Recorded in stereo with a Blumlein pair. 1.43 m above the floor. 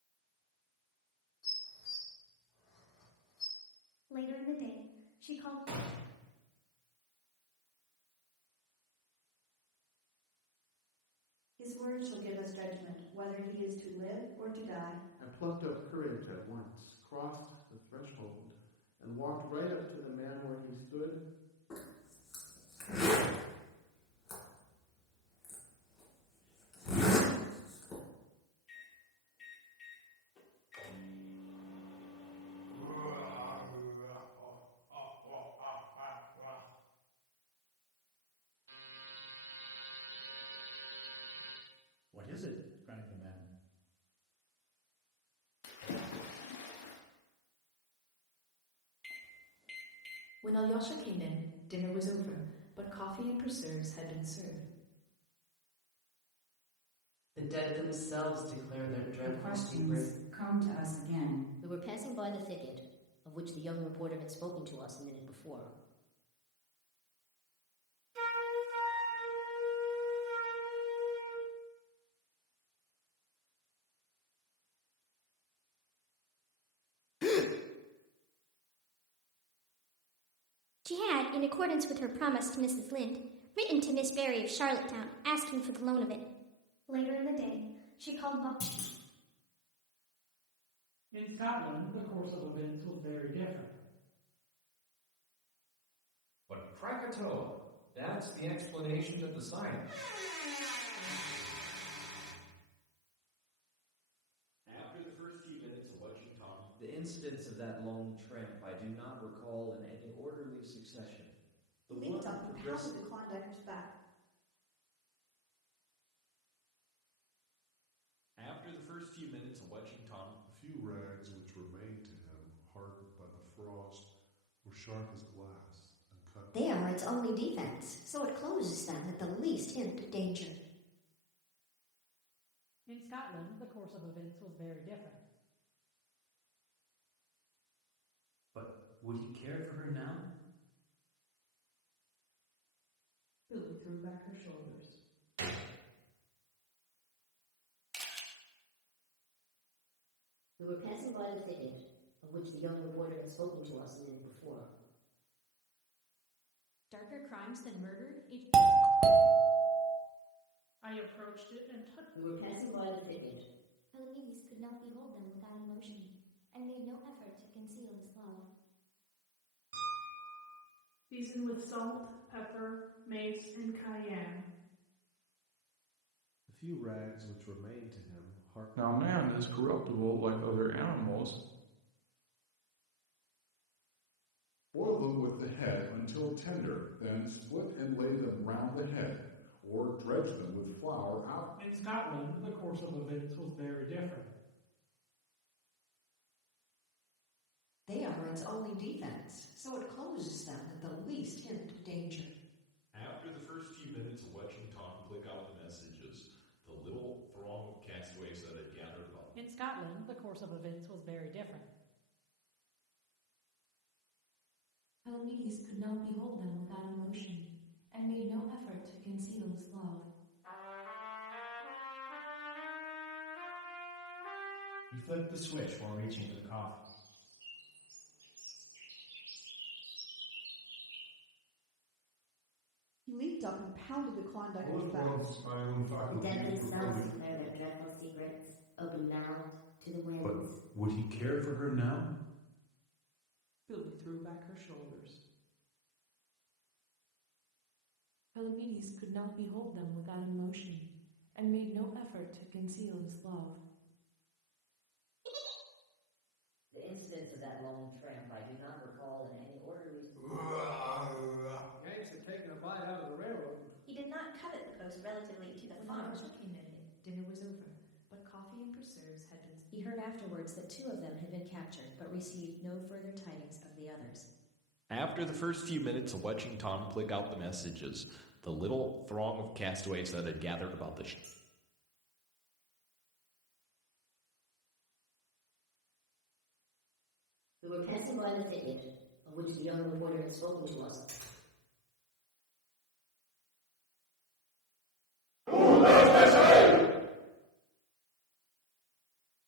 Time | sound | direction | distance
1.4 | dishes clattering | 30° left | 1.1 m
4.1 | a woman speaking | 50° left | 0.8 m
5.7 | a gunshot | 40° right | 1.8 m
11.6 | a woman speaking | 45° right | 1.5 m
15.2 | a man speaking | 55° left | 0.8 m
21.7 | a zipper | 25° left | 1.8 m
28.7 | a microwave | 15° left | 1.3 m
32.7 | laughter | 65° right | 1.0 m
38.7 | a buzzer | 70° right | 0.8 m
42.1 | a man speaking | 15° right | 1.1 m
45.6 | a splash | 55° left | 0.6 m
49.0 | a microwave | 5° left | 0.6 m
50.4 | a woman speaking | straight ahead | 1.9 m
57.4 | a woman speaking | straight ahead | 2 m
59.2 | a woman speaking | 25° right | 2.5 m
61.6 | a woman speaking | straight ahead | 0.8 m
68.2 | a flute | 40° right | 0.7 m
77.2 | a gasp | 20° left | 0.5 m
80.8 | a woman speaking | 25° right | 0.5 m
86.9 | a woman speaking | 10° left | 1.9 m
88.6 | a clunk | 40° left | 1.3 m
91.1 | a man speaking | 60° right | 1.0 m
96.5 | a man speaking | 30° right | 2.5 m
99.8 | a squeak | 25° right | 1.6 m
104.7 | a man speaking | 30° right | 2.0 m
106.8 | a man speaking | 15° right | 1.3 m
111.9 | a woman speaking | 35° right | 1.5 m
118.4 | a man speaking | 20° right | 1.2 m
120.5 | a man speaking | 25° right | 1.1 m
126.5 | a woman speaking | 30° left | 1.1 m
132.9 | a man speaking | 10° left | 0.6 m
138.6 | a man speaking | 40° right | 1.3 m
143.5 | a woman speaking | 50° left | 1.0 m
145.4 | a gunshot | 60° right | 0.8 m
147.9 | a camera shutter | 10° right | 0.8 m
150.6 | a woman speaking | 60° right | 0.6 m
156.9 | a woman speaking | 20° left | 0.9 m
158.5 | a doorbell | 30° right | 0.5 m
160.8 | a woman speaking | straight ahead | 1.5 m
162.2 | a woman speaking | 70° left | 0.6 m
163.9 | a woman speaking | 35° right | 1.1 m
169.7 | a piano | 65° right | 0.9 m
171.1 | a woman speaking | 40° left | 1.0 m
176.5 | a man speaking | straight ahead | 0.6 m
178.8 | a man speaking | 55° right | 0.5 m
184.7 | a man speaking | 60° left | 0.7 m
191.6 | a man speaking | 10° right | 1.8 m
197.9 | a woman speaking | 30° left | 1.5 m
202.9 | a man speaking | 15° left | 2 m
209.3 | a man speaking | 40° right | 0.5 m
215.1 | a woman speaking | 20° right | 2.5 m
220.4 | a trumpet | 20° left | 1.2 m
224.9 | a man speaking | 35° left | 1.3 m
226.8 | a bird | 70° right | 0.7 m
233.1 | a woman speaking | 25° right | 0.6 m
234.6 | a man speaking | 55° right | 1.5 m
236.1 | a woman speaking | 60° left | 0.8 m
240.2 | a man speaking | 25° left | 1.1 m
243.7 | a woman speaking | 25° right | 1.0 m
248.3 | a woman speaking | 55° right | 0.5 m
255.2 | a giggle | 60° right | 0.5 m
256.7 | a man speaking | 65° right | 2 m
260.2 | laughter | straight ahead | 1.7 m
261.7 | a man speaking | 55° left | 0.8 m
263.9 | a woman speaking | 25° right | 1.6 m
265.8 | a woman speaking | 45° left | 0.9 m
269.7 | a woman speaking | 25° left | 1.0 m
274.9 | a man speaking | 10° right | 0.6 m
281.2 | dishes clattering | 60° right | 1.7 m
287.6 | a woman speaking | 60° right | 2 m
291.1 | a finger snap | 65° right | 2.5 m
295.5 | a shout | 15° right | 1.7 m